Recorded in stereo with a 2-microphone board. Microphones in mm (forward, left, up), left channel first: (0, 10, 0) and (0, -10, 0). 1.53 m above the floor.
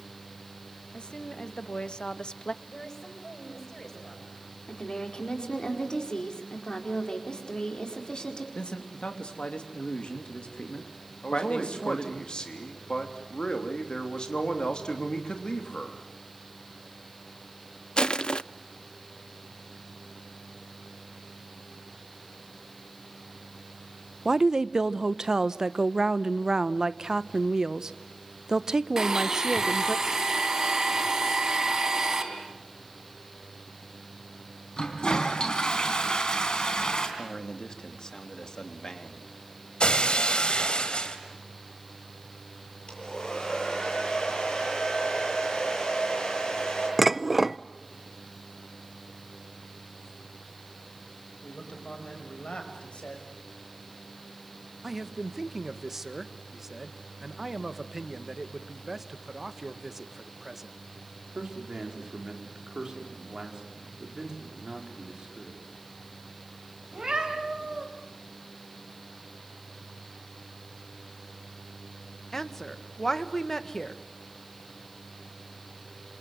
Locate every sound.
0.9 s a woman speaking: 55° left (ahead or behind), 2.5 m; by 2.5 s 45° left (ahead or behind), 0.8 m
2.6 s a woman speaking: 25° left (ahead or behind), 8.5 m
4.7 s a woman speaking: 45° left (ahead or behind), 4.5 m
8.6 s a man speaking: 65° left (ahead or behind), 3 m
11.2 s a man speaking: 55° left (ahead or behind), 3.5 m
18.0 s crushing: 55° left (ahead or behind), 0.5 m
24.2 s a woman speaking: 30° right (ahead or behind), 0.9 m
29.0 s a blender: 25° right (ahead or behind), 3 m
34.8 s a toilet flushing: 50° left (ahead or behind), 4 m
37.2 s a man speaking: 35° left (ahead or behind), 3 m
39.8 s breaking glass: 65° left (ahead or behind), 2.5 m
42.9 s a hair dryer: 45° left (ahead or behind), 10 m
47.0 s dishes clattering: 10° right (ahead or behind), 0.5 m
51.4 s a man speaking: 85° left, 6.5 m
54.8 s a man speaking: 20° right (ahead or behind), 1.6 m
61.4 s a man speaking: 40° right (ahead or behind), 5 m
66.9 s a cat meowing: 40° right (ahead or behind), 3.5 m
72.3 s a woman speaking: 20° left (ahead or behind), 1.7 m